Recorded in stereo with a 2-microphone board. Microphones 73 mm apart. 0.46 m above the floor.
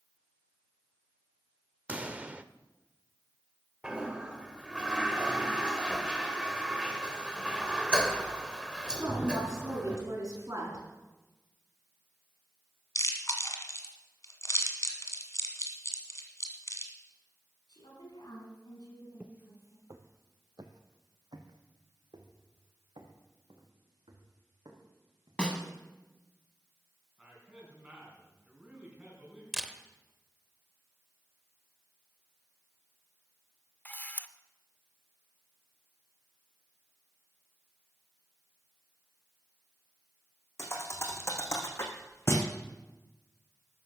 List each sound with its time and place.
1.9 s a pop: 20° right (ahead or behind), 0.6 m
3.8 s a toilet flushing: 10° right (ahead or behind), 1.3 m
9.0 s a woman speaking: 50° right (ahead or behind), 4.5 m
12.9 s chewing: 45° left (ahead or behind), 1.9 m
17.7 s a woman speaking: 75° left (ahead or behind), 4.5 m
19.2 s footsteps: 15° right (ahead or behind), 0.7 m; by 25.3 s 85° right, 4 m
25.4 s a snare drum: 15° left (ahead or behind), 1.8 m
27.2 s a man speaking: 20° right (ahead or behind), 5.5 m
29.5 s a camera shutter: 5° right (ahead or behind), 0.9 m
33.9 s a camera shutter: 25° left (ahead or behind), 0.5 m
40.6 s a thud: 40° left (ahead or behind), 1.9 m